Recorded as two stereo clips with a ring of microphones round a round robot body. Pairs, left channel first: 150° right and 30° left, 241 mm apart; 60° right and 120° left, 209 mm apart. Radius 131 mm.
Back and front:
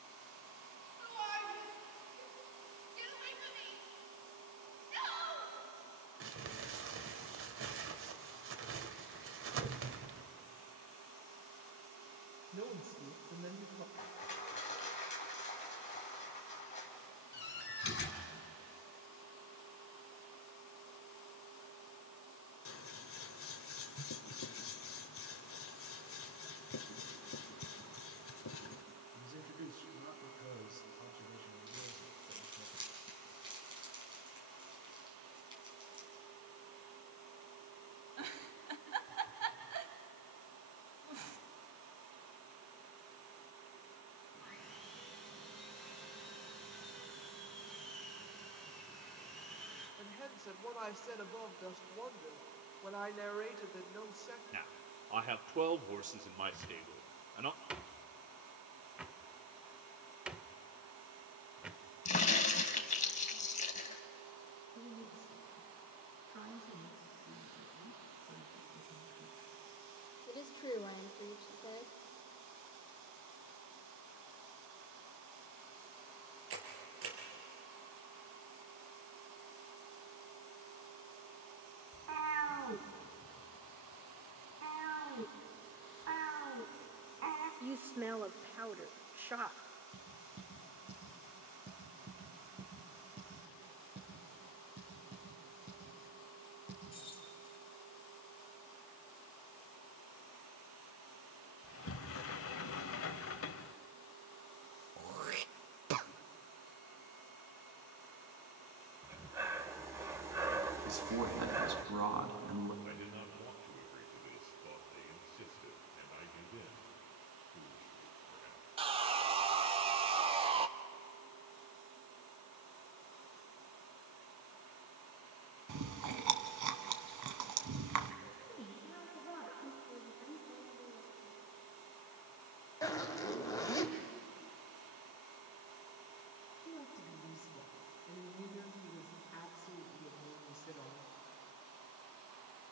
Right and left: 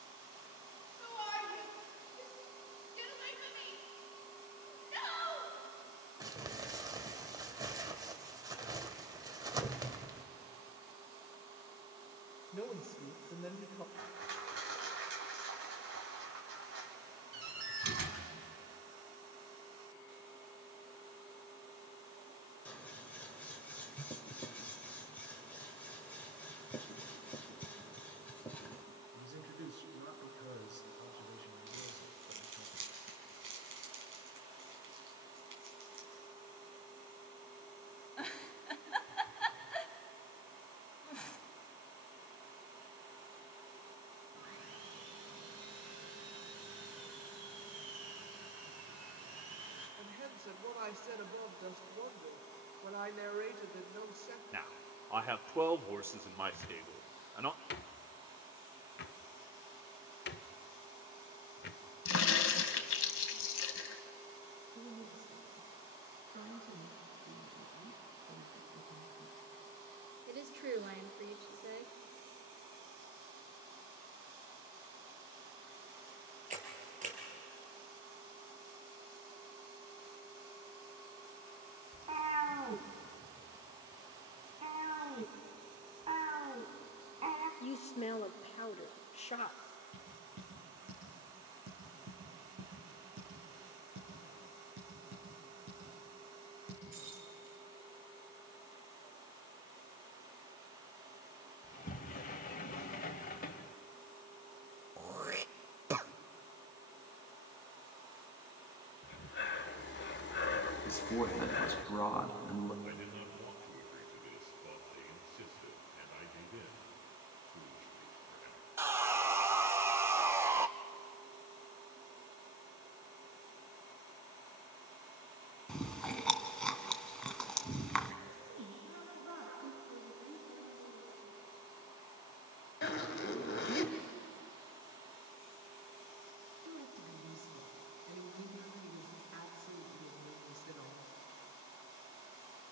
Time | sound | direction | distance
1.0 | a shout | 20° left | 7.5 m
6.2 | crumpling | 50° left | 1.7 m
12.5 | a woman speaking | 25° left | 2 m
13.9 | crushing | 150° left | 3.5 m
17.3 | a door slam | 165° left | 3 m
22.6 | scissors | 140° right | 1.1 m
29.1 | a man speaking | 85° left | 4.5 m
31.7 | crumpling | 100° left | 4.5 m
38.2 | a giggle | 25° left | 1.4 m
44.3 | sawing | 120° left | 4.5 m
50.0 | a woman speaking | 120° left | 1.7 m
54.5 | a man speaking | 50° left | 1.1 m
56.5 | a cupboard door | 55° right | 0.7 m
62.0 | a crack | 90° right | 1.1 m
64.8 | a woman speaking | 70° left | 5.5 m
70.3 | a woman speaking | 140° left | 1.2 m
76.5 | a camera shutter | 65° left | 5 m
81.9 | a cat meowing | 60° left | 2.0 m
87.6 | a woman speaking | 45° right | 0.9 m
89.9 | tapping | 100° left | 6.5 m
96.9 | keys jangling | 140° left | 3 m
101.6 | a sliding door | 115° right | 0.7 m
105.0 | throat clearing | 40° left | 0.5 m
109.0 | breathing | 45° right | 1.1 m
110.8 | a man speaking | 20° left | 3.5 m
112.8 | a man speaking | 80° left | 6 m
118.8 | sawing | 60° left | 0.9 m
125.7 | chewing | 25° left | 1.2 m
128.2 | a woman speaking | 120° left | 6 m
129.9 | a woman speaking | 120° left | 7 m
132.8 | a zipper | 80° right | 2 m
136.7 | a woman speaking | 130° left | 5.5 m